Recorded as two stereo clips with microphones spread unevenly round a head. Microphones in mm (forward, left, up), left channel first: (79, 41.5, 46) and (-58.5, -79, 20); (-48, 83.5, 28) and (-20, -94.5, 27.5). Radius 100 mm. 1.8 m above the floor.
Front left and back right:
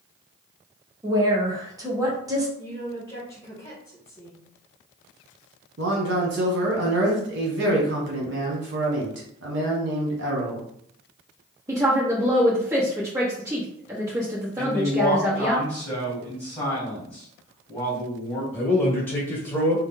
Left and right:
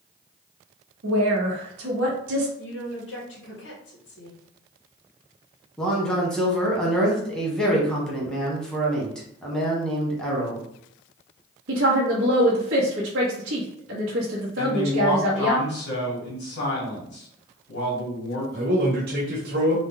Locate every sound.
1.0 s a woman speaking: 65° right, 1.2 m
2.6 s a woman speaking: 115° left, 2 m
5.8 s a man speaking: 175° right, 1.3 m
11.7 s a woman speaking: 65° right, 1.0 m
14.6 s a woman speaking: 125° left, 2 m
18.5 s a man speaking: 35° right, 1.3 m